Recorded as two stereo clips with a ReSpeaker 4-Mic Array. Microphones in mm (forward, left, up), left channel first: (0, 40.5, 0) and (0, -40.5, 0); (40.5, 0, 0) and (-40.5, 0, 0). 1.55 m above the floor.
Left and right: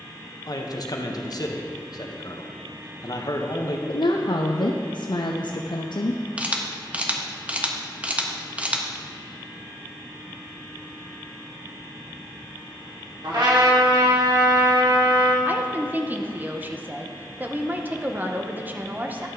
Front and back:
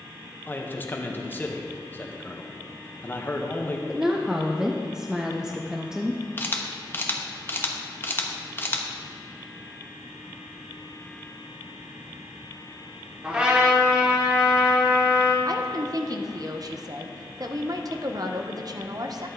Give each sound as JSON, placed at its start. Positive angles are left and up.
{"t": 0.5, "sound": "a man speaking", "azimuth_deg": 60, "distance_m": 1.0}
{"t": 3.9, "sound": "a woman speaking", "azimuth_deg": 95, "distance_m": 0.6}
{"t": 6.4, "sound": "a camera shutter", "azimuth_deg": -35, "distance_m": 0.9}
{"t": 13.2, "sound": "a trumpet", "azimuth_deg": -105, "distance_m": 2.0}
{"t": 15.4, "sound": "a woman speaking", "azimuth_deg": -155, "distance_m": 0.8}